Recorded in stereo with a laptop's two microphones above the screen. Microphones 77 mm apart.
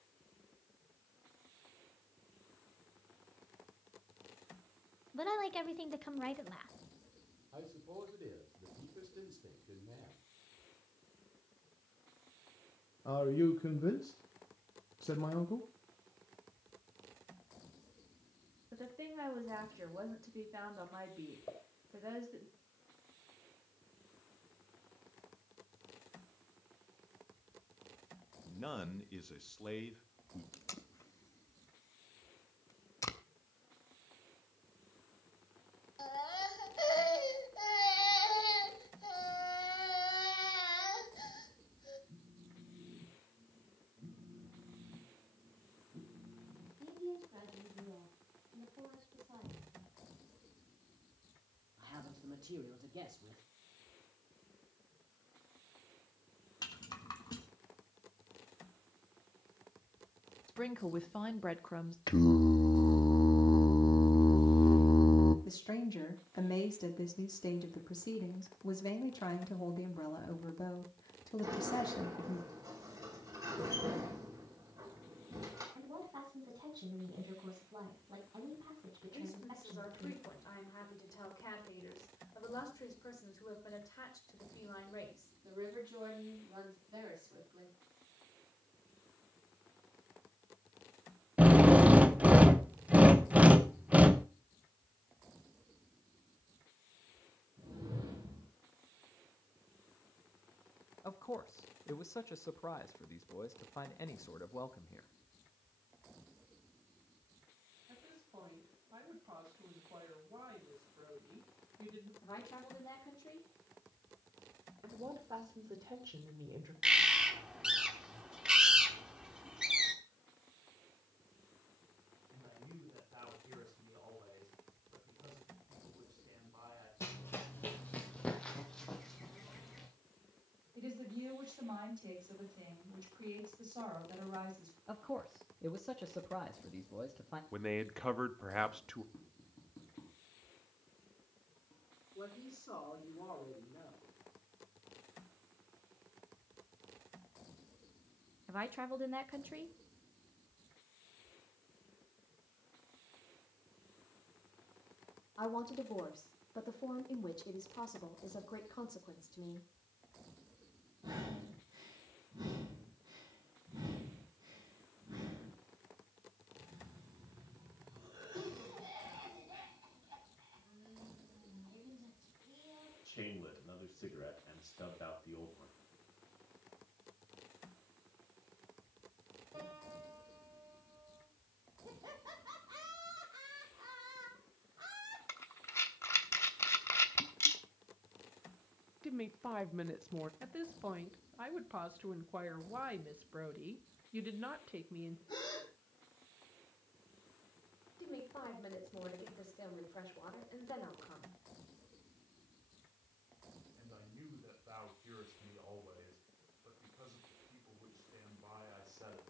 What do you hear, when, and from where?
5.1 s a woman speaking: 10° left (ahead or behind), 0.6 m
7.5 s a man speaking: 70° right (ahead or behind), 4 m
13.1 s a man speaking: 55° left (ahead or behind), 1.0 m
18.7 s a woman speaking: 45° right (ahead or behind), 2 m
21.5 s a pop: 55° left (ahead or behind), 3.5 m
28.4 s a man speaking: 5° left (ahead or behind), 1.4 m
30.5 s tape being pulled: 45° left (ahead or behind), 0.6 m
36.0 s a baby crying: 75° left (ahead or behind), 1.0 m
42.1 s a phone buzzing: 75° right (ahead or behind), 3.5 m
46.8 s a woman speaking: 80° right, 7 m
49.4 s a cupboard door: 80° right, 2 m
51.8 s a man speaking: 65° right (ahead or behind), 3 m
56.6 s a rattle: 70° left (ahead or behind), 1.8 m
60.5 s a woman speaking: 15° left (ahead or behind), 0.9 m
62.1 s singing: 70° left (ahead or behind), 0.8 m
65.5 s a woman speaking: 65° left (ahead or behind), 1.9 m
71.4 s a sliding door: 55° right (ahead or behind), 4.5 m
75.8 s a woman speaking: 85° right, 8 m
79.1 s a woman speaking: 55° left (ahead or behind), 3.5 m
85.4 s a woman speaking: 85° right, 9 m
91.4 s a drill: 20° right (ahead or behind), 0.8 m
97.6 s a whoosh: 80° right, 9 m
101.0 s a man speaking: 45° left (ahead or behind), 1.1 m
107.9 s a woman speaking: 85° right, 7 m
112.2 s a woman speaking: 65° left (ahead or behind), 3.5 m
114.8 s a woman speaking: 60° right (ahead or behind), 3.5 m
116.8 s a bird: 10° right (ahead or behind), 1.3 m
122.3 s a man speaking: 70° right (ahead or behind), 10 m
127.0 s running footsteps: 35° left (ahead or behind), 1.9 m; by 129.9 s 5° right (ahead or behind), 2.5 m
130.8 s a woman speaking: 80° right, 6 m
134.9 s a man speaking: 5° right (ahead or behind), 1.3 m
137.5 s a man speaking: 5° right (ahead or behind), 1.1 m
139.1 s tapping: 40° left (ahead or behind), 3 m
142.2 s a woman speaking: 60° left (ahead or behind), 4 m
148.5 s a woman speaking: 25° right (ahead or behind), 0.9 m
155.4 s a woman speaking: 70° left (ahead or behind), 2.5 m
161.0 s breathing: 80° right, 9.5 m
166.6 s a cough: 85° right, 9.5 m
173.1 s a man speaking: 65° left (ahead or behind), 5 m
179.5 s a piano: 75° right (ahead or behind), 6.5 m
181.8 s laughter: 70° right (ahead or behind), 3 m
185.3 s breathing: 35° left (ahead or behind), 1.1 m
189.0 s a woman speaking: 10° right (ahead or behind), 0.6 m
190.4 s a woman speaking: 20° right (ahead or behind), 0.9 m
195.3 s a gasp: 85° left, 5 m
198.0 s a woman speaking: 75° left (ahead or behind), 5 m
203.8 s a man speaking: 60° right (ahead or behind), 6 m